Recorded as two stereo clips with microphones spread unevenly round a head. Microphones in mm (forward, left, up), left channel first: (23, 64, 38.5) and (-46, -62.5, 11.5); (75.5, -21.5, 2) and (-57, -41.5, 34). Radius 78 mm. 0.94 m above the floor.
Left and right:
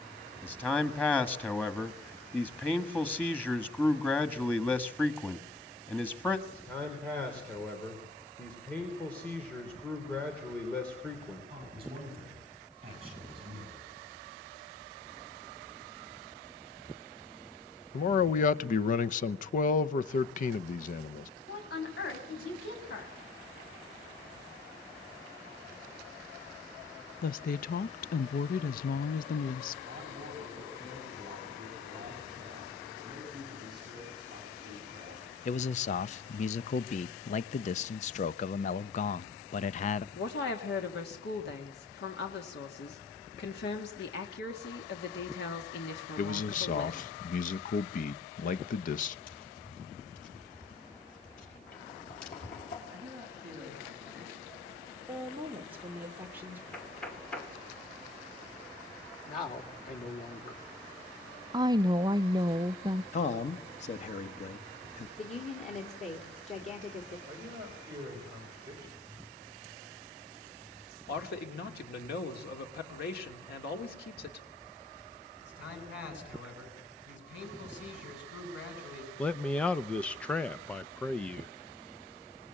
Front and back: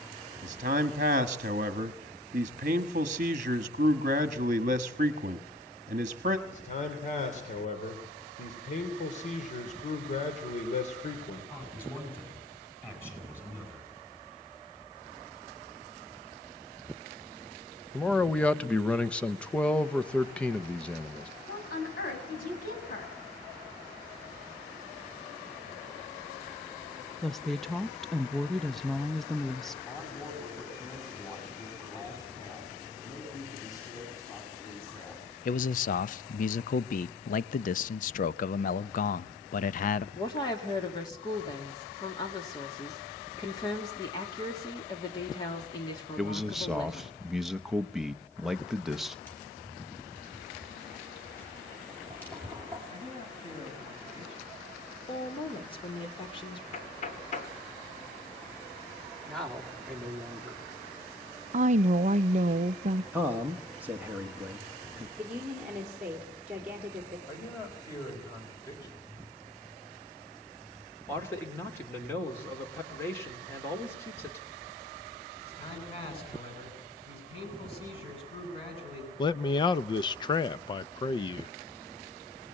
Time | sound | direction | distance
0.4 | a man speaking | 145° left | 1.4 m
6.5 | a man speaking | 20° right | 3.5 m
11.5 | a man speaking | 65° right | 9.5 m
17.9 | a man speaking | 75° left | 0.8 m
21.5 | a woman speaking | 40° left | 6.5 m
27.2 | a woman speaking | 95° left | 0.6 m
29.9 | a man speaking | 55° right | 6 m
35.5 | a man speaking | 15° left | 0.5 m
40.1 | a woman speaking | 65° left | 2.5 m
46.2 | a man speaking | 95° left | 0.8 m
49.3 | tapping | 90° left | 5.5 m
52.9 | a man speaking | 40° right | 7.5 m
55.1 | a woman speaking | 40° right | 2.5 m
56.7 | knocking | 25° right | 2.5 m
59.2 | a man speaking | 95° left | 3 m
61.5 | a woman speaking | 150° right | 0.5 m
63.1 | a man speaking | 105° left | 1.3 m
65.2 | a woman speaking | 105° left | 2.5 m
67.3 | a man speaking | 55° right | 5.5 m
71.1 | a man speaking | 80° left | 3 m
75.4 | a man speaking | 65° left | 8.5 m
79.2 | a man speaking | 25° right | 0.7 m